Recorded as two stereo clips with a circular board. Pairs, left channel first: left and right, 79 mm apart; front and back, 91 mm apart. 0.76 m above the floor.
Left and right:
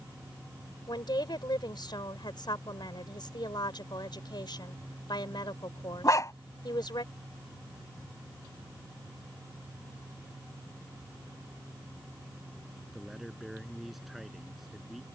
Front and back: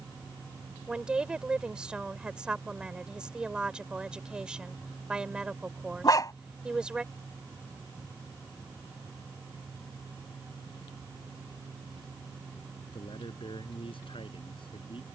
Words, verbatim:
When David Livingstone had supplemented his theological education by a medical course, he was recommended the letter bearing these tidings had reached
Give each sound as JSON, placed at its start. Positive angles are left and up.
{"t": 0.9, "sound": "a woman speaking", "azimuth_deg": 100}
{"t": 6.0, "sound": "a dog barking", "azimuth_deg": 45}
{"t": 12.9, "sound": "a man speaking", "azimuth_deg": 0}